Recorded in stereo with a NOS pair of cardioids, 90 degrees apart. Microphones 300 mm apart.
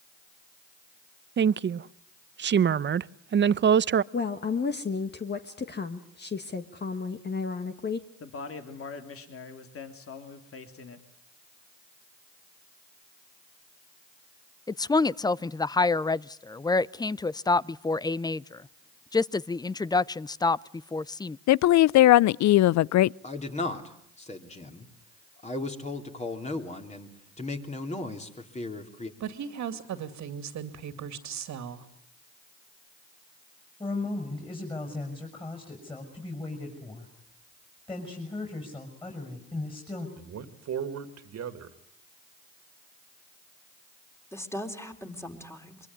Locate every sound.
1.4 s a woman speaking: 40° right, 0.7 m
4.1 s a woman speaking: 35° left, 1.5 m
8.2 s a man speaking: 50° left, 3 m
14.7 s a woman speaking: 15° left, 0.6 m
21.5 s a woman speaking: 65° left, 0.5 m
23.2 s a man speaking: 20° left, 3.5 m
29.2 s a woman speaking: 70° right, 2.5 m
33.8 s a woman speaking: 15° left, 6 m
40.2 s a man speaking: 60° right, 2.5 m
44.3 s a woman speaking: 10° left, 3.5 m